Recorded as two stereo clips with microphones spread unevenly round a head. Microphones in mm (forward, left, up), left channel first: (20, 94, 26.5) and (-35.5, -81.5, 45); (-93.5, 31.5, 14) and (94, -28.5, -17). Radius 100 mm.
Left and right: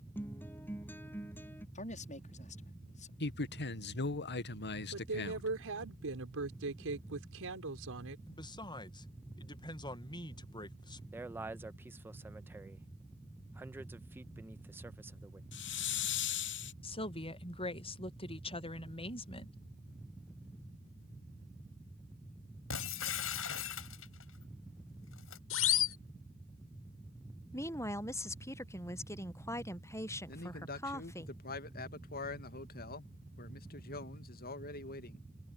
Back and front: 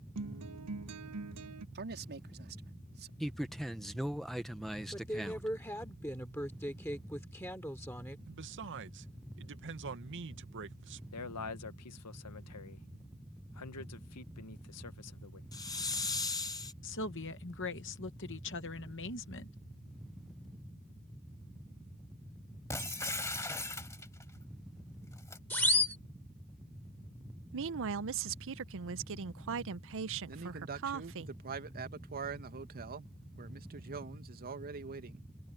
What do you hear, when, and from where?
0.1 s a guitar: 10° right
1.8 s a man speaking: 20° left
3.2 s a man speaking: 70° left
4.9 s a woman speaking: 120° right
8.3 s a man speaking: 5° left
11.1 s a man speaking: 170° left
15.5 s a hiss: 90° left
16.8 s a woman speaking: 130° left
22.7 s breaking glass: 90° left
25.5 s a siren: 80° left
27.5 s a woman speaking: straight ahead
30.3 s a man speaking: 30° left